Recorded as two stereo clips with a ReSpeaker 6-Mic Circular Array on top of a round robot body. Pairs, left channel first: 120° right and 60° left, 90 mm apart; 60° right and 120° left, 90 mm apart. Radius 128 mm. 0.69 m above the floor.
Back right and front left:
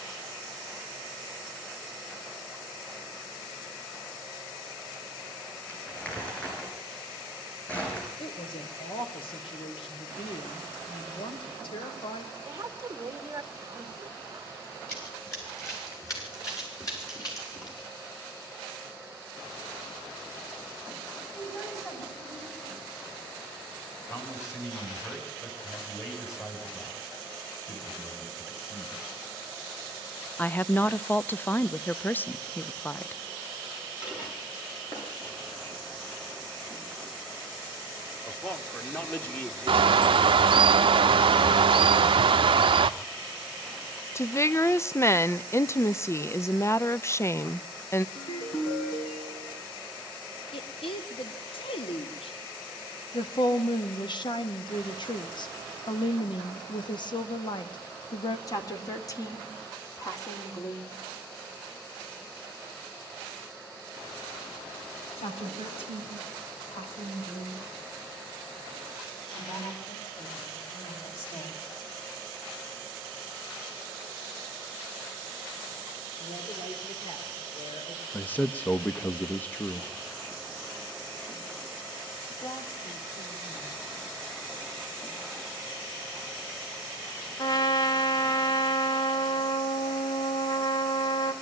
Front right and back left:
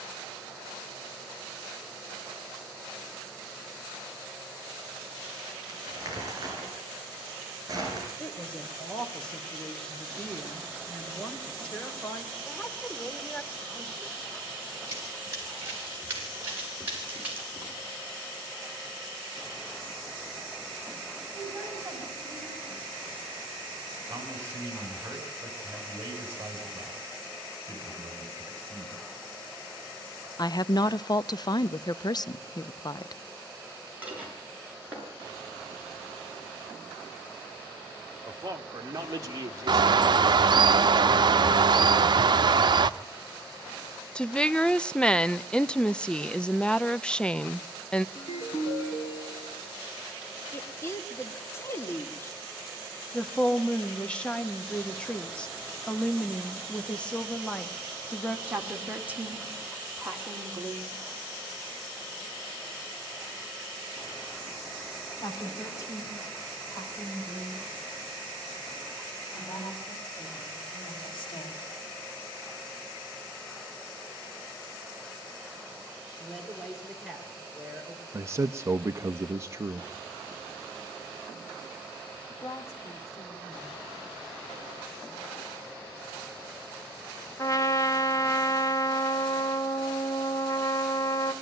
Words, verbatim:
It was an awful situation to be in, and one was terrifying. Well, how could you really have to do this? Thomas seemed hurt, but had laid aside the doubt. It was only for the season. I have not a fault to find with her person, he replied. A fault for acknowledging it. To vigorous men, intimacy is a matter of shame, and it is the deluge. The full moon was shining through the trees, illumining with a silver light the road. Chapter thirteen, Passing the Gloom. Chapter thirteen, Passing the Gloom. That was the stone. I said so because it is true.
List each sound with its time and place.
5.7 s crumpling: 165° left, 9 m
8.2 s a woman speaking: 140° right, 3 m
12.4 s a woman speaking: 5° left, 1.8 m
14.9 s running footsteps: 175° left, 6.5 m; by 17.8 s 165° right, 10 m
21.3 s a man speaking: straight behind, 8.5 m
24.1 s a man speaking: straight behind, 6 m
30.4 s a woman speaking: 60° right, 0.6 m
34.0 s dishes clattering: 165° right, 8 m
38.3 s a man speaking: 165° left, 1.9 m
39.7 s a bird: 85° left, 0.6 m
44.1 s a woman speaking: 130° right, 0.5 m
48.1 s a ringtone: 100° right, 3.5 m
50.5 s a woman speaking: 120° right, 1.5 m
53.1 s a woman speaking: 135° right, 1.3 m
58.5 s a woman speaking: 170° right, 2.5 m
65.2 s a woman speaking: 115° right, 5 m
69.3 s a woman speaking: 95° right, 5.5 m
76.2 s a man speaking: 155° right, 3 m
78.1 s a man speaking: 170° left, 0.7 m
82.3 s a woman speaking: 110° right, 2 m
87.4 s a trumpet: 105° right, 1.3 m